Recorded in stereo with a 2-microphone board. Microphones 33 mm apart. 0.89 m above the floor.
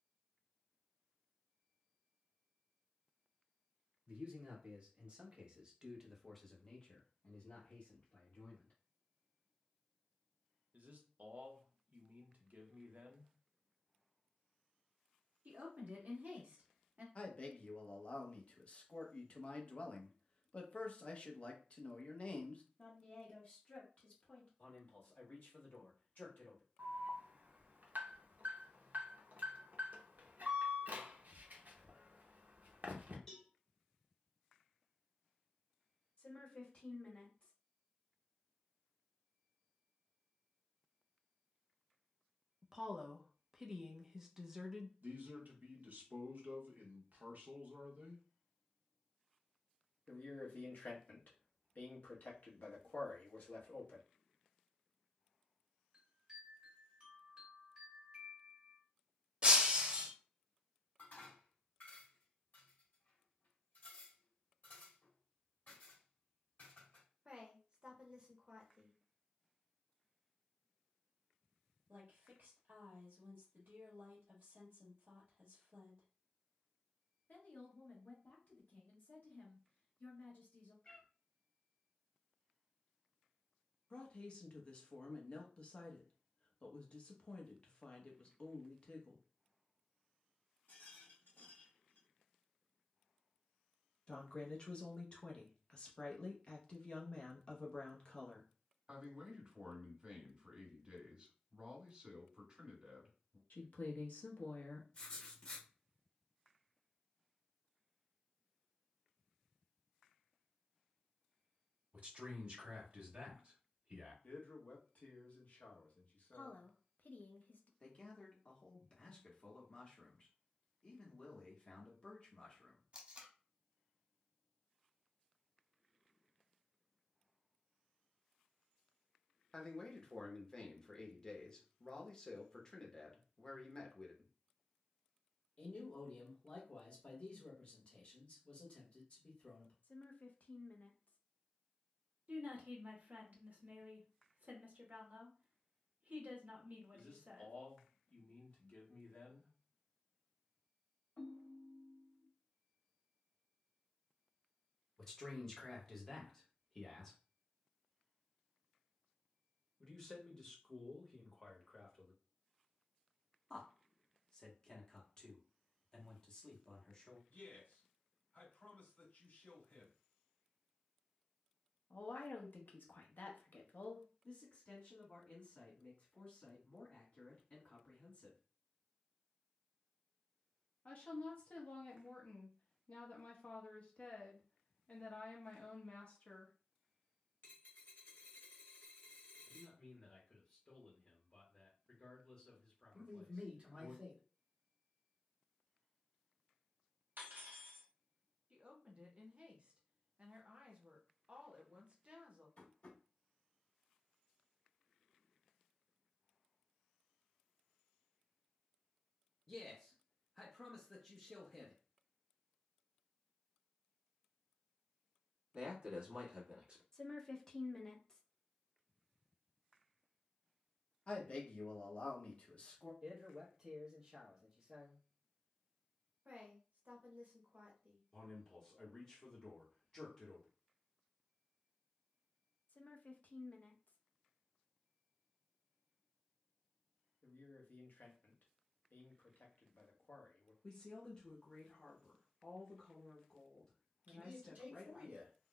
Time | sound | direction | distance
4.1 | a man speaking | 50° right (ahead or behind) | 1.5 m
10.7 | a man speaking | 55° right (ahead or behind) | 0.7 m
15.4 | a woman speaking | 55° right (ahead or behind) | 1.3 m
17.1 | a man speaking | 40° left (ahead or behind) | 0.6 m
22.8 | a woman speaking | 45° left (ahead or behind) | 1.1 m
24.6 | a man speaking | 75° left (ahead or behind) | 1.5 m
26.8 | an alarm | 55° right (ahead or behind) | 0.6 m
33.3 | a cowbell | 15° left (ahead or behind) | 0.9 m
36.2 | a woman speaking | 45° left (ahead or behind) | 1.6 m
42.6 | a woman speaking | 15° right (ahead or behind) | 0.5 m
45.0 | a man speaking | 60° right (ahead or behind) | 1.0 m
50.1 | a man speaking | 65° left (ahead or behind) | 1.0 m
55.9 | a chime | 20° right (ahead or behind) | 1.9 m
59.4 | breaking glass | 35° right (ahead or behind) | 0.7 m
61.0 | dishes clattering | 65° left (ahead or behind) | 1.6 m
67.2 | a woman speaking | 25° right (ahead or behind) | 0.8 m
71.9 | a woman speaking | 65° right (ahead or behind) | 1.3 m
77.3 | a woman speaking | 65° left (ahead or behind) | 1.1 m
80.8 | a cat meowing | 35° left (ahead or behind) | 1.4 m
83.9 | a woman speaking | 35° left (ahead or behind) | 0.7 m
90.7 | a rattle | 75° left (ahead or behind) | 1.1 m
94.1 | a woman speaking | 35° left (ahead or behind) | 0.6 m
98.9 | a man speaking | 30° right (ahead or behind) | 1.8 m
103.5 | a woman speaking | 60° left (ahead or behind) | 0.8 m
104.9 | writing | 40° left (ahead or behind) | 1.0 m
111.9 | a man speaking | 50° right (ahead or behind) | 1.5 m
114.2 | a man speaking | 50° left (ahead or behind) | 0.8 m
116.3 | a woman speaking | 60° left (ahead or behind) | 0.6 m
117.8 | a man speaking | 35° left (ahead or behind) | 1.0 m
122.9 | tape being pulled | 35° right (ahead or behind) | 0.7 m
129.5 | a man speaking | 25° left (ahead or behind) | 0.8 m
135.6 | a man speaking | 40° left (ahead or behind) | 1.2 m
139.8 | a woman speaking | 50° left (ahead or behind) | 0.5 m
142.3 | a woman speaking | 50° right (ahead or behind) | 0.9 m
146.9 | a man speaking | 50° left (ahead or behind) | 1.2 m
151.2 | a ringtone | 50° left (ahead or behind) | 1.6 m
155.0 | a man speaking | 15° left (ahead or behind) | 0.9 m
159.8 | a man speaking | 15° left (ahead or behind) | 0.9 m
163.5 | a man speaking | 25° left (ahead or behind) | 0.9 m
167.3 | a man speaking | 65° left (ahead or behind) | 1.9 m
171.9 | a woman speaking | 70° left (ahead or behind) | 0.8 m
174.2 | a man speaking | 45° left (ahead or behind) | 1.8 m
180.8 | a woman speaking | 45° left (ahead or behind) | 0.9 m
187.4 | a dropped coin | 60° left (ahead or behind) | 1.2 m
189.5 | a man speaking | 35° left (ahead or behind) | 1.1 m
192.9 | a man speaking | 35° right (ahead or behind) | 1.4 m
197.2 | cutlery clinking | 80° right | 1.2 m
198.5 | a woman speaking | 35° right (ahead or behind) | 0.7 m
202.6 | tapping | 50° left (ahead or behind) | 1.6 m
209.5 | a man speaking | centre (ahead or behind) | 0.6 m
215.5 | a man speaking | 40° right (ahead or behind) | 1.2 m
216.9 | a woman speaking | 20° left (ahead or behind) | 0.5 m
221.1 | a man speaking | 40° left (ahead or behind) | 0.8 m
223.0 | a man speaking | 15° right (ahead or behind) | 0.8 m
226.2 | a woman speaking | 50° right (ahead or behind) | 0.9 m
228.1 | a man speaking | 25° left (ahead or behind) | 1.0 m
232.7 | a woman speaking | 55° left (ahead or behind) | 0.5 m
237.2 | a man speaking | 70° left (ahead or behind) | 0.8 m
240.6 | a woman speaking | 20° left (ahead or behind) | 0.8 m
244.1 | a man speaking | 55° right (ahead or behind) | 1.7 m